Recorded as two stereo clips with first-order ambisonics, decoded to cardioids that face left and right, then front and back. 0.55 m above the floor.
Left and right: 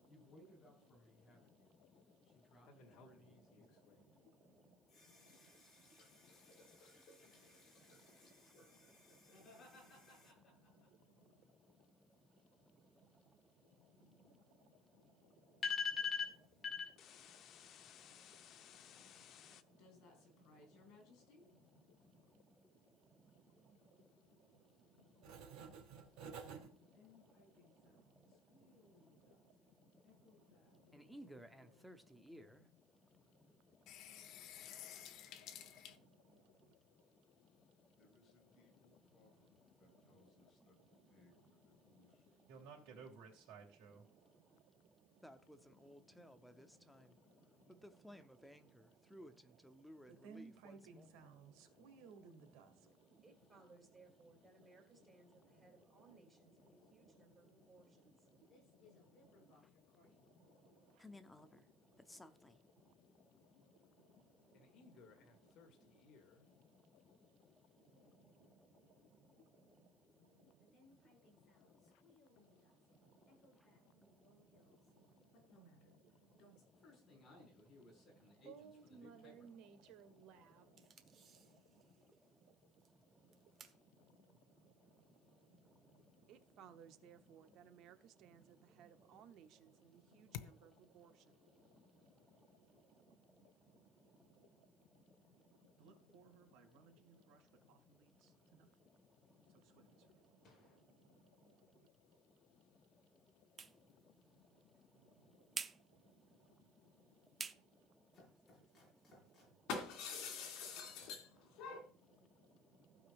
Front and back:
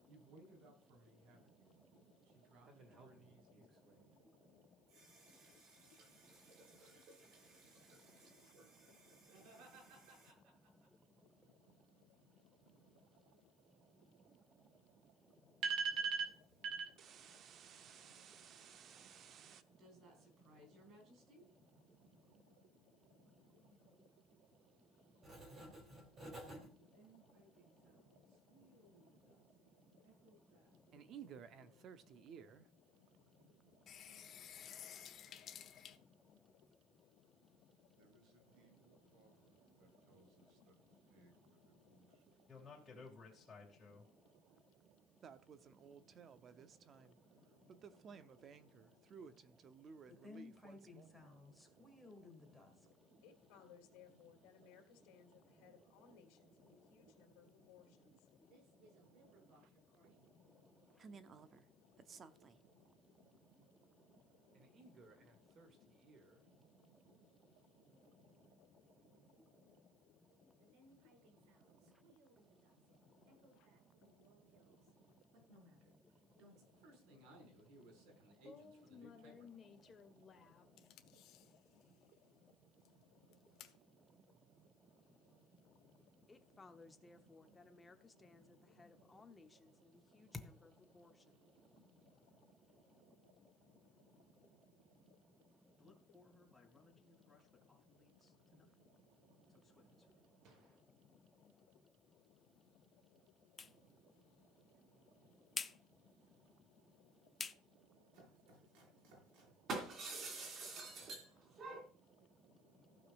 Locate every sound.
0.1 s a man speaking: 165° left, 4 m
2.7 s a man speaking: 130° left, 2 m
4.9 s a running tap: 145° left, 9.5 m
9.3 s laughter: 155° left, 9 m
15.6 s an alarm: 155° left, 2 m
17.0 s a hiss: 130° left, 0.7 m
19.7 s a woman speaking: 130° left, 5.5 m
25.2 s writing: 115° right, 3.5 m
26.8 s a woman speaking: 155° left, 9 m
30.9 s a man speaking: 175° right, 0.8 m
33.9 s a running tap: 55° left, 0.9 m
38.0 s a man speaking: 150° left, 3 m
42.5 s a man speaking: 80° right, 3 m
45.2 s a woman speaking: straight behind, 0.7 m
50.1 s a woman speaking: 90° right, 2 m
53.2 s a woman speaking: 20° right, 3 m
58.5 s a man speaking: 145° left, 8 m
61.0 s a woman speaking: 165° left, 0.7 m
64.5 s a man speaking: 125° left, 2 m
70.6 s a woman speaking: 160° left, 7 m
75.3 s a woman speaking: 140° left, 5 m
76.7 s a man speaking: 165° left, 6.5 m
78.5 s a woman speaking: 65° right, 1.9 m
80.8 s tape being pulled: 35° right, 1.2 m
86.3 s a woman speaking: 75° right, 0.9 m
90.3 s a thud: 80° left, 0.8 m
95.8 s a man speaking: 95° right, 3 m
100.4 s a gunshot: 150° left, 4.5 m
103.6 s a clap: 45° right, 0.6 m
108.1 s chopping: 165° left, 6.5 m
109.7 s breaking glass: 125° left, 3 m